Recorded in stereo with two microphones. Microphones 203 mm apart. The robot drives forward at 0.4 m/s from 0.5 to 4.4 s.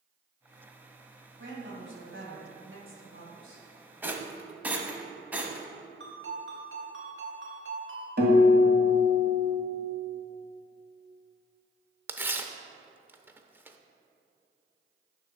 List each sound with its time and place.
1.4 s a woman speaking: 55° right (ahead or behind), 2.0 m; by 3.7 s 65° right (ahead or behind), 1.8 m
4.0 s a rattle: 10° right (ahead or behind), 0.7 m; by 5.7 s 5° right (ahead or behind), 0.8 m
6.0 s a ringtone: 65° right (ahead or behind), 2 m
8.2 s a guitar: 50° right (ahead or behind), 2.5 m
12.1 s tearing paper: 10° right (ahead or behind), 0.6 m